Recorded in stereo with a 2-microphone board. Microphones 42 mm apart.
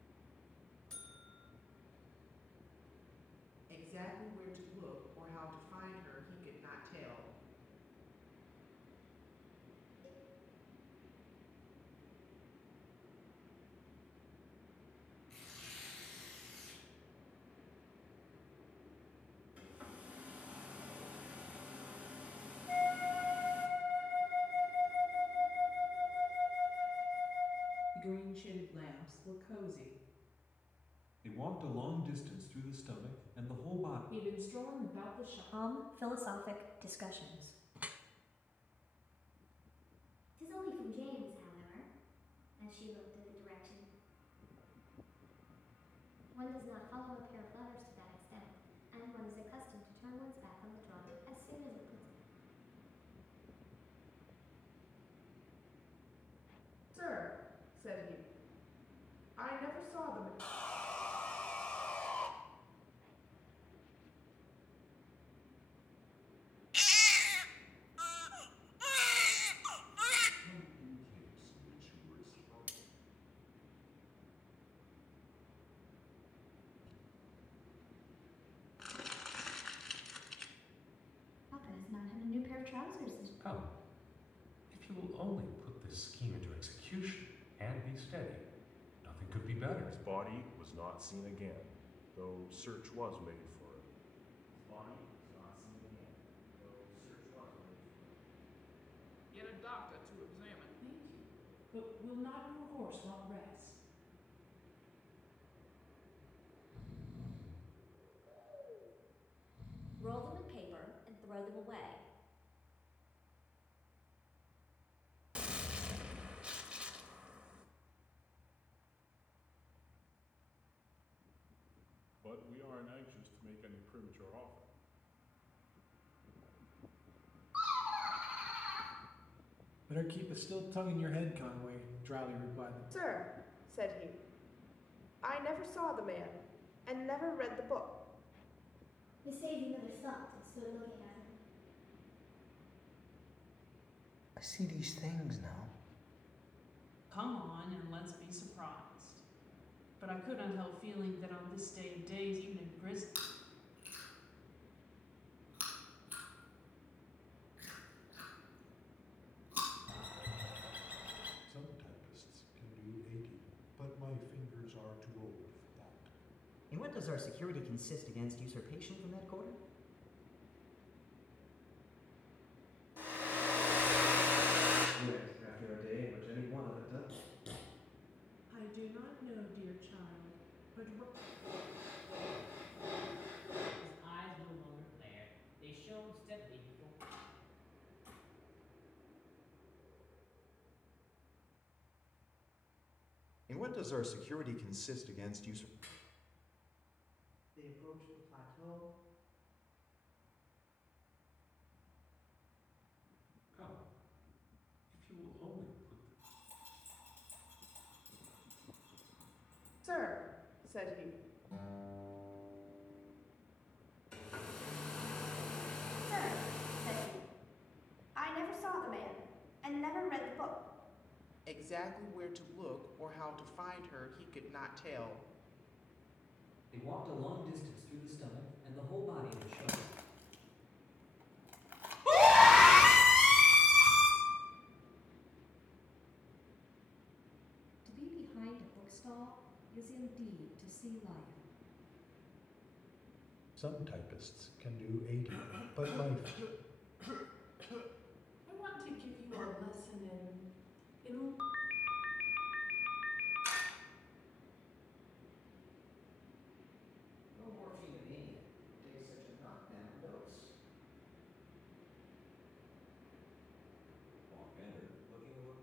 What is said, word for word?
Exactly where to look or how to find her he could not tell. Green-shaded lamps look cozy. They walked a long distance through the stomach and the whole body. He'd been strolling about the shop. Calm, philosophic discussions. "'Tis only from James, however," as she looked at the direction. One does not follow a pair of letters to that extent, and one is accustomed to turn one's back on the drug as soon as it puts it. "Sir," said he, "I never saw them." Papa has not had a new pair of trousers this year. Come, if you will only put this scheme into execution and be steady, nothing could be better. His body was not seen again, though search was made for it. His body was not seen again, though search was made for it. Get a doctor to examine. Thank you. But will not your horse want rest? Roll them in paper and throw them away. But we aren't anxious to make any premature offer. "Better keep a still tongue in your head, Conway," dryly replied. "Sir," said he, "I never saw the man, and never read the book." Mercedes never stopped and stood looking at him. "I see these things now." "Come on, and let's be surprised." But I could not help feeling that on this day of days, even in prison, some typists can do eighty, but my fingers are too old for that. "In what does our security consist against usurpation from that quarter?" Yes, after a day in which any one of it does. "I do not know, dear child, but what..." His eyes no longer glared. They shone steadily before. "In what does our security consist against usurpation?" They approached the plateau. "Come, if you will only put the..." "Sir," said he. "Sir," said he, "I never saw the man, and never read the book." Exactly where to look or how to find her he could not tell. They walked a long distance through the stomach, and the whole body was shown. To be behind a bookstall is indeed to see life. Some typists can do eighty, but life... I want to give you a lesson in... in... No morphine in me. It takes such a knockdown dose. Walk better.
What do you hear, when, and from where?
0.9 s a buzzer: 15° left (ahead or behind), 1.5 m
3.7 s a woman speaking: 70° right (ahead or behind), 3.5 m
10.0 s a cowbell: 30° right (ahead or behind), 3 m
15.3 s tearing paper: 5° left (ahead or behind), 5 m
19.6 s a hair dryer: 35° right (ahead or behind), 1.4 m
22.7 s a flute: 5° right (ahead or behind), 2 m
27.9 s a woman speaking: 20° left (ahead or behind), 5 m
31.2 s a man speaking: 20° right (ahead or behind), 1.7 m
34.1 s a woman speaking: 70° right (ahead or behind), 3 m
35.5 s a woman speaking: 60° right (ahead or behind), 1.9 m
37.8 s dripping: 35° right (ahead or behind), 0.5 m
40.4 s a woman speaking: 25° right (ahead or behind), 5 m
46.3 s a woman speaking: 70° right (ahead or behind), 4 m
51.1 s a cowbell: 55° right (ahead or behind), 2.5 m
56.9 s a woman speaking: 30° right (ahead or behind), 3.5 m
60.4 s sawing: 25° left (ahead or behind), 1.2 m
66.7 s a baby crying: 5° right (ahead or behind), 0.5 m
70.4 s a man speaking: 5° left (ahead or behind), 4 m
72.7 s cutlery clinking: 40° right (ahead or behind), 0.9 m
76.9 s crumpling: 5° left (ahead or behind), 0.8 m
81.5 s a woman speaking: 35° right (ahead or behind), 3.5 m
83.4 s a man speaking: 25° right (ahead or behind), 1.9 m
89.9 s a man speaking: 25° right (ahead or behind), 0.9 m
94.5 s a man speaking: 25° right (ahead or behind), 5 m
99.3 s a woman speaking: 15° left (ahead or behind), 1.7 m
100.8 s a woman speaking: 60° right (ahead or behind), 5.5 m
106.1 s snoring: 25° right (ahead or behind), 1.9 m
110.0 s a woman speaking: 15° right (ahead or behind), 1.7 m
115.3 s a gunshot: 30° right (ahead or behind), 0.7 m
122.2 s a man speaking: 45° right (ahead or behind), 1.3 m
127.5 s laughter: 30° right (ahead or behind), 1.6 m
129.9 s a man speaking: 50° right (ahead or behind), 1.4 m
132.9 s a woman speaking: 15° left (ahead or behind), 1.0 m
139.2 s a woman speaking: 55° right (ahead or behind), 6 m
144.4 s a man speaking: 15° right (ahead or behind), 0.9 m
147.1 s a woman speaking: 25° right (ahead or behind), 1.8 m
153.2 s chewing: 45° right (ahead or behind), 2.5 m
159.9 s a bird: 40° right (ahead or behind), 1.2 m
161.5 s a man speaking: 5° left (ahead or behind), 1.9 m
166.7 s a man speaking: 25° left (ahead or behind), 1.3 m
173.0 s a hair dryer: 60° right (ahead or behind), 3 m
175.0 s a man speaking: 35° right (ahead or behind), 3 m
177.1 s writing: 20° left (ahead or behind), 5 m
178.5 s a woman speaking: 70° right (ahead or behind), 3 m
181.1 s breathing: 85° right, 4 m
183.8 s a man speaking: 10° right (ahead or behind), 6 m
187.0 s a cupboard door: 80° right, 5 m
193.5 s a man speaking: 5° left (ahead or behind), 0.9 m
195.8 s dripping: 65° right (ahead or behind), 3.5 m
197.6 s a man speaking: 20° right (ahead or behind), 6 m
203.5 s a man speaking: 15° right (ahead or behind), 5 m
206.2 s cutlery clinking: 70° right (ahead or behind), 3.5 m
209.8 s a woman speaking: 15° right (ahead or behind), 1.4 m
211.5 s a guitar: 35° right (ahead or behind), 5 m
214.1 s a hair dryer: 15° left (ahead or behind), 1.6 m
216.1 s a woman speaking: centre (ahead or behind), 2.5 m
221.5 s a woman speaking: 5° left (ahead or behind), 0.9 m
226.7 s a man speaking: 10° right (ahead or behind), 5.5 m
229.3 s a bell: 55° right (ahead or behind), 0.9 m
232.1 s a scream: 20° right (ahead or behind), 2.5 m
237.8 s a woman speaking: 25° left (ahead or behind), 3 m
243.6 s a man speaking: 15° left (ahead or behind), 1.5 m
245.3 s a cough: 40° right (ahead or behind), 1.1 m
248.5 s a woman speaking: centre (ahead or behind), 4.5 m
251.4 s a ringtone: 25° right (ahead or behind), 0.7 m
253.4 s a camera shutter: 75° right (ahead or behind), 2 m
257.4 s a man speaking: 40° right (ahead or behind), 5.5 m
264.3 s a man speaking: 20° right (ahead or behind), 5.5 m